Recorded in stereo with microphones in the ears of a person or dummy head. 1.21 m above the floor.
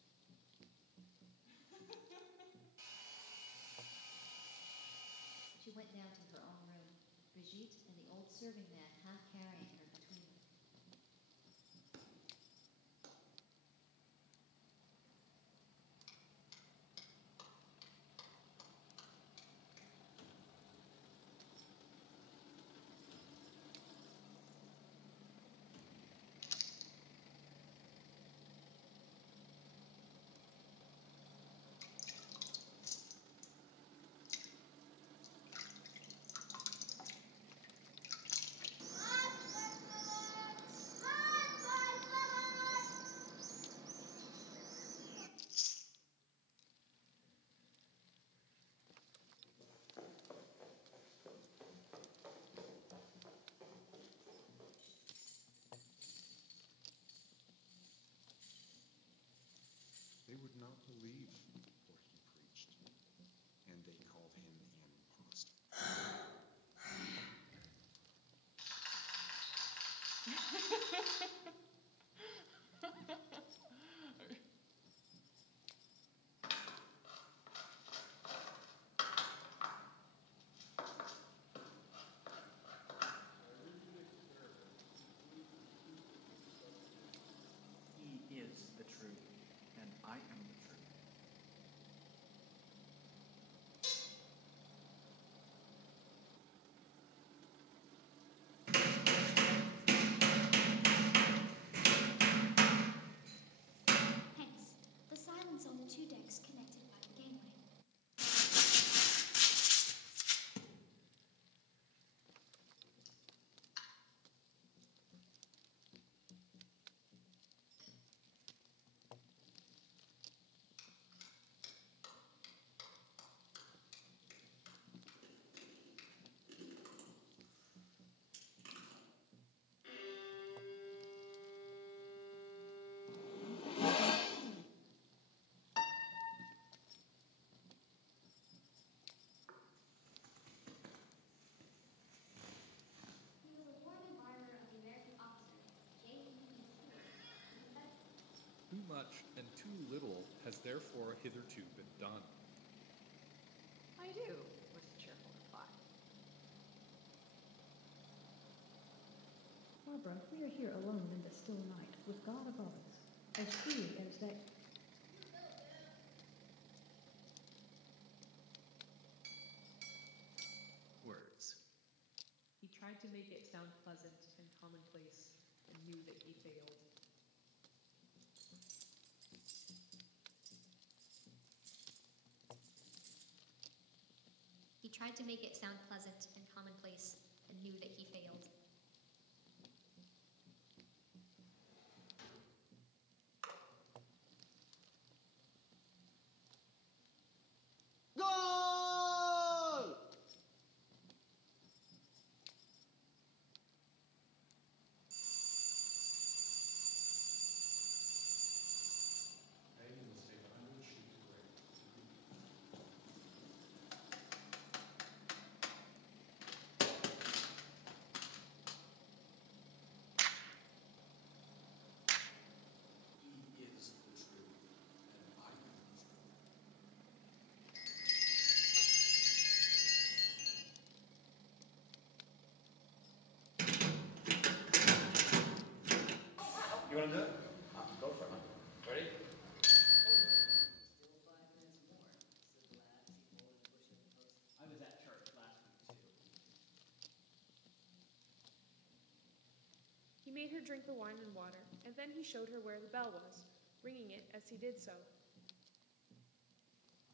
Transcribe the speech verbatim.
She went down to her own room, Brigitte and the old serving man half carrying her between them. They would not believe what he preached, and they called him an impostor. He is the truth, and I am the truth. Hence, the silence on the two decks connected by the gangway. Too much and too little has therefore hitherto been done. I do, was the cheerful reply. Barbara, we are here alone in the still night, with God above us, as free as that... Words. He tried to make it sound pleasant and commonplace, and knew that he failed. He tried to make it sound pleasant and commonplace, and knew that he failed. Goal! Payne will stay under the sheet to raise. Agreed. He is the truth, and I am the truth. You want to do it? Uh, go for it, man. Ready? Still five minutes more, said the lad as he folded and pushed up the post. I was at church last week, too. He made her drink the wine and water, and then he showed her where the bell was, ringing it as he did so.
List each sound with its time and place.
1.4 s laughter: 45° left (ahead or behind), 5 m; by 2.7 s 60° left (ahead or behind), 4 m
2.8 s a hair dryer: 20° right (ahead or behind), 3 m
5.6 s a woman speaking: 50° left (ahead or behind), 1.3 m
11.9 s an explosion: 70° right (ahead or behind), 1.8 m
16.1 s a clap: 30° left (ahead or behind), 4.5 m
20.2 s a cupboard door: 75° left (ahead or behind), 1.9 m
26.4 s crumpling: 15° left (ahead or behind), 0.7 m
31.8 s dripping: 15° left (ahead or behind), 1.2 m
38.8 s a shout: 25° right (ahead or behind), 1.0 m
45.4 s chewing: 30° left (ahead or behind), 1.3 m
49.6 s running footsteps: 35° left (ahead or behind), 3.5 m; by 54.7 s 25° right (ahead or behind), 8 m
54.8 s keys jangling: 15° left (ahead or behind), 2 m
60.3 s a man speaking: 30° left (ahead or behind), 1.0 m
65.7 s a gasp: 75° left (ahead or behind), 4.5 m
67.5 s ticking: 10° left (ahead or behind), 6 m
70.3 s laughter: 10° right (ahead or behind), 1.2 m
76.4 s scissors: 40° left (ahead or behind), 2 m
83.4 s a man speaking: 45° left (ahead or behind), 2 m
88.0 s a man speaking: 10° right (ahead or behind), 1.3 m
93.8 s dishes clattering: 45° left (ahead or behind), 4 m
98.7 s hammering: 55° right (ahead or behind), 0.9 m
104.3 s a woman speaking: 85° left, 2.5 m
108.2 s crumpling: 85° left, 1.5 m
113.0 s a pop: 55° left (ahead or behind), 2.5 m
117.8 s a clink: 15° right (ahead or behind), 9.5 m
120.8 s a clap: 60° left (ahead or behind), 5 m
125.2 s chewing: 85° right, 5 m
129.8 s a violin: 50° left (ahead or behind), 3 m
133.1 s a zipper: 35° left (ahead or behind), 0.7 m
135.8 s a piano: 20° left (ahead or behind), 0.6 m
139.5 s footsteps: 60° right (ahead or behind), 3.5 m; by 143.3 s 25° right (ahead or behind), 2.5 m
143.4 s a woman speaking: 85° left, 8 m
146.9 s a squeak: 15° right (ahead or behind), 2.5 m
148.7 s a man speaking: 45° right (ahead or behind), 0.5 m
154.0 s a woman speaking: 10° right (ahead or behind), 1.3 m
159.9 s a woman speaking: 40° left (ahead or behind), 0.9 m
163.3 s a camera shutter: 75° right (ahead or behind), 2.5 m
165.1 s a child speaking: 70° right (ahead or behind), 4.5 m
169.2 s a clink: 70° right (ahead or behind), 1.7 m
171.0 s a man speaking: 55° right (ahead or behind), 0.8 m
172.6 s a woman speaking: 65° left (ahead or behind), 1.0 m
178.4 s keys jangling: 80° right, 1.9 m
184.8 s a woman speaking: 80° right, 1.2 m
191.4 s a drawer: 85° left, 5.5 m
193.4 s a splash: 75° right (ahead or behind), 1.5 m
198.2 s a shout: 5° left (ahead or behind), 0.6 m
205.1 s a bell: 80° right, 4 m
209.8 s a man speaking: 50° right (ahead or behind), 6 m
212.2 s footsteps: 50° left (ahead or behind), 3 m; by 213.8 s 35° left (ahead or behind), 2.5 m
213.9 s typing on a keyboard: 65° left (ahead or behind), 1.2 m
220.2 s a crack: 75° right (ahead or behind), 0.6 m
223.2 s a man speaking: 25° left (ahead or behind), 5.5 m
227.8 s a chime: 15° left (ahead or behind), 1.2 m
233.6 s a rattle: 40° right (ahead or behind), 0.7 m
236.4 s a bicycle bell: 15° left (ahead or behind), 3.5 m
240.8 s a man speaking: 75° left (ahead or behind), 4 m
244.6 s a man speaking: 30° left (ahead or behind), 2.5 m
250.3 s a woman speaking: 40° right (ahead or behind), 0.7 m